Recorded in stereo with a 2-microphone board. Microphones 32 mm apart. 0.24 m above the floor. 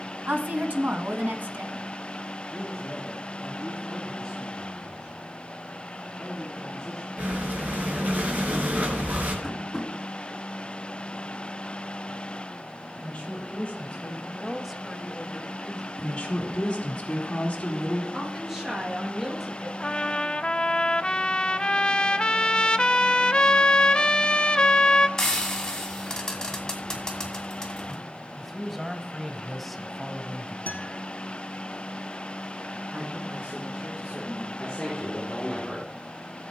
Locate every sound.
0.3 s a woman speaking: 55° right (ahead or behind), 1.8 m
2.5 s a man speaking: 15° left (ahead or behind), 3.5 m
7.2 s breathing: 55° right (ahead or behind), 3.5 m
9.4 s tapping: centre (ahead or behind), 3 m
13.0 s a woman speaking: 30° left (ahead or behind), 7 m
14.4 s a woman speaking: 5° right (ahead or behind), 1.0 m
16.0 s a woman speaking: 30° left (ahead or behind), 1.6 m
18.1 s a woman speaking: 10° right (ahead or behind), 5 m
19.8 s a trumpet: 30° left (ahead or behind), 0.5 m
25.2 s frying: 15° left (ahead or behind), 2 m
28.4 s a man speaking: 5° left (ahead or behind), 1.3 m
30.7 s a guitar: 40° left (ahead or behind), 1.2 m
32.9 s a man speaking: 30° right (ahead or behind), 4 m
34.6 s a man speaking: 25° left (ahead or behind), 3.5 m